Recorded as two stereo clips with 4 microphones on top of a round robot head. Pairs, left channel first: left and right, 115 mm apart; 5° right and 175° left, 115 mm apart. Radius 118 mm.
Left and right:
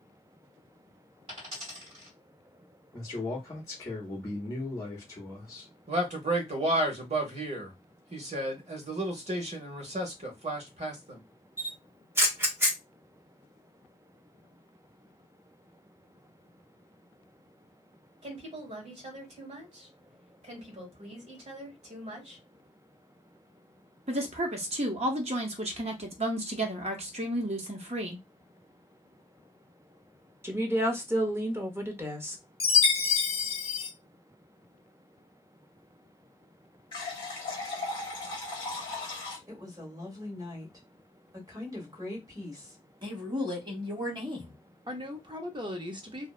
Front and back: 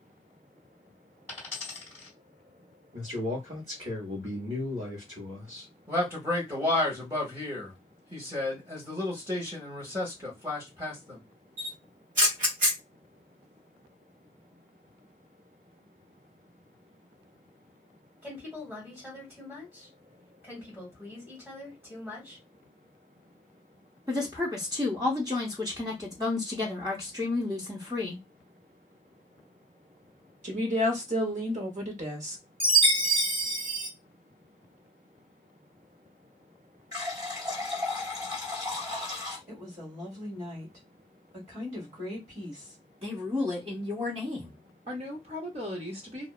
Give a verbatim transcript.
Mister Walcott's care will be new life to us. We'll have to break the wires above here, he said, as the little station in Reseska flashed past them. Can people love each other too much? Can people please each other too much? For this purpose, too, all the joints which connect its bones together are extremely loose and free. Jimmie Dale still leaned over the desk. It was a lovely night, a kind of great peace. They rule it in your name. Are new probabilities to be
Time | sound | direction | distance
1.3 | a dropped coin | 110° right | 2 m
2.9 | a man speaking | 150° left | 0.8 m
5.9 | a man speaking | 120° right | 1.1 m
11.6 | a camera shutter | 160° right | 0.5 m
18.2 | a woman speaking | 110° right | 1.5 m
24.1 | a woman speaking | 120° right | 0.6 m
30.4 | a woman speaking | 160° right | 0.8 m
32.6 | a chime | 130° left | 0.7 m
36.9 | a running tap | 130° left | 1.0 m
39.5 | a woman speaking | 150° right | 1.4 m
43.0 | a man speaking | 140° right | 1.5 m
44.9 | a woman speaking | 140° right | 0.6 m